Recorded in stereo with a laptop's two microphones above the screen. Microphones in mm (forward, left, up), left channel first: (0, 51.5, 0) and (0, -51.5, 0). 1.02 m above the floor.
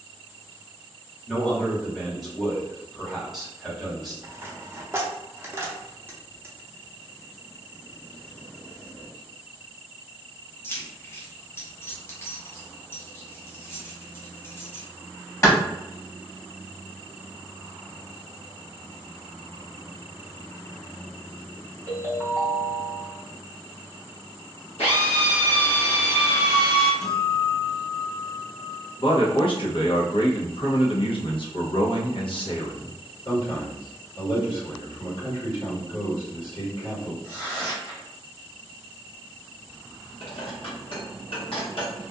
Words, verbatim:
No other of the bandits would, perhaps, have done this. But at Oyster Bay, our great and permanent amusements were rowing and sailing. Sometimes, a legislator from a country town goes to the state capital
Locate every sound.
1.3 s a man speaking: centre (ahead or behind), 1.1 m
4.2 s a dropped coin: 25° right (ahead or behind), 0.6 m
10.6 s keys jangling: 20° left (ahead or behind), 0.6 m
15.4 s a clap: 30° left (ahead or behind), 1.1 m
21.9 s a ringtone: 15° left (ahead or behind), 0.7 m
24.8 s a drill: 80° left, 1.0 m
27.0 s a guitar: 80° left, 1.9 m
29.0 s a man speaking: 55° left (ahead or behind), 0.6 m
33.2 s a man speaking: 55° left (ahead or behind), 1.4 m
37.2 s tearing paper: 40° left (ahead or behind), 1.0 m
40.2 s dishes clattering: 65° left (ahead or behind), 1.3 m